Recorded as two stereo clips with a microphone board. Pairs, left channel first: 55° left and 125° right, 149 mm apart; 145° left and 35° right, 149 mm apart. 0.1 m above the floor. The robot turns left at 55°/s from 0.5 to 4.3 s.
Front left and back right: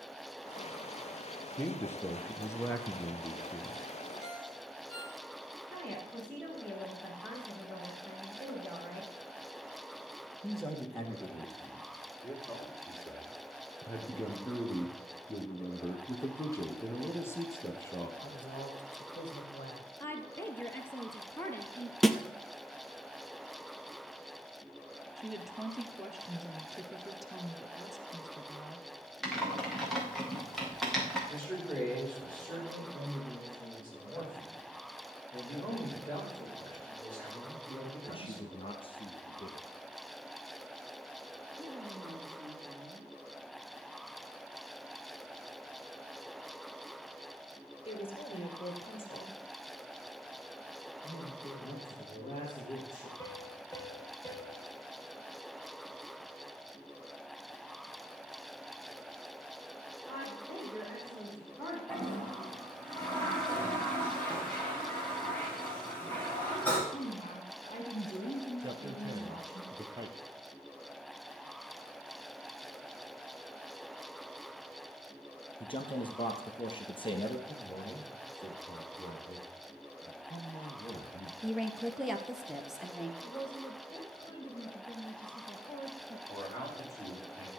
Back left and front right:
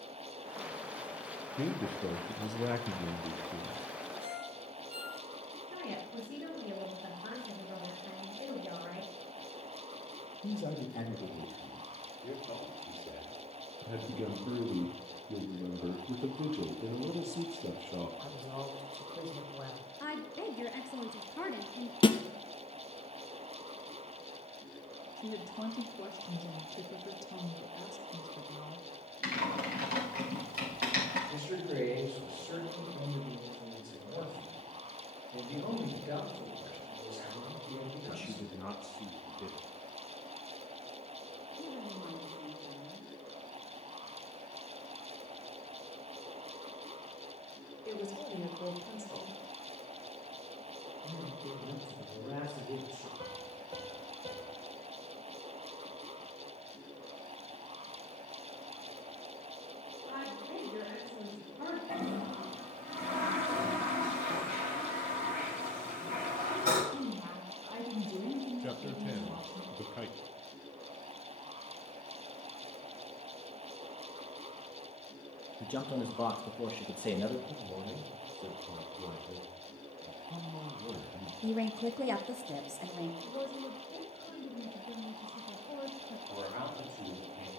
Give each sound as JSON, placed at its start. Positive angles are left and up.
{"t": 1.6, "sound": "a man speaking", "azimuth_deg": 105, "distance_m": 1.1}
{"t": 4.2, "sound": "a ringtone", "azimuth_deg": -10, "distance_m": 8.5}
{"t": 5.7, "sound": "a woman speaking", "azimuth_deg": -25, "distance_m": 5.0}
{"t": 10.4, "sound": "a man speaking", "azimuth_deg": 145, "distance_m": 1.8}
{"t": 12.2, "sound": "a man speaking", "azimuth_deg": 125, "distance_m": 2.5}
{"t": 13.8, "sound": "a man speaking", "azimuth_deg": -15, "distance_m": 1.7}
{"t": 18.2, "sound": "a woman speaking", "azimuth_deg": 45, "distance_m": 2.0}
{"t": 20.0, "sound": "a woman speaking", "azimuth_deg": 105, "distance_m": 1.1}
{"t": 22.0, "sound": "a snare drum", "azimuth_deg": 145, "distance_m": 0.7}
{"t": 25.2, "sound": "a woman speaking", "azimuth_deg": 150, "distance_m": 1.2}
{"t": 29.2, "sound": "typing on a keyboard", "azimuth_deg": -35, "distance_m": 3.5}
{"t": 31.3, "sound": "a man speaking", "azimuth_deg": -25, "distance_m": 8.0}
{"t": 38.1, "sound": "a man speaking", "azimuth_deg": 60, "distance_m": 1.5}
{"t": 41.6, "sound": "a woman speaking", "azimuth_deg": -170, "distance_m": 2.0}
{"t": 47.9, "sound": "a woman speaking", "azimuth_deg": 80, "distance_m": 2.0}
{"t": 51.0, "sound": "a man speaking", "azimuth_deg": -10, "distance_m": 3.0}
{"t": 53.2, "sound": "a piano", "azimuth_deg": 0, "distance_m": 1.3}
{"t": 60.1, "sound": "a woman speaking", "azimuth_deg": -35, "distance_m": 5.5}
{"t": 61.9, "sound": "a toilet flushing", "azimuth_deg": -20, "distance_m": 3.5}
{"t": 66.9, "sound": "a woman speaking", "azimuth_deg": 15, "distance_m": 3.5}
{"t": 68.6, "sound": "a man speaking", "azimuth_deg": -130, "distance_m": 1.2}
{"t": 75.6, "sound": "a man speaking", "azimuth_deg": 70, "distance_m": 1.5}
{"t": 77.5, "sound": "a man speaking", "azimuth_deg": 15, "distance_m": 2.0}
{"t": 81.4, "sound": "a woman speaking", "azimuth_deg": -40, "distance_m": 1.1}
{"t": 83.2, "sound": "a woman speaking", "azimuth_deg": 110, "distance_m": 2.0}
{"t": 86.3, "sound": "a man speaking", "azimuth_deg": -10, "distance_m": 6.0}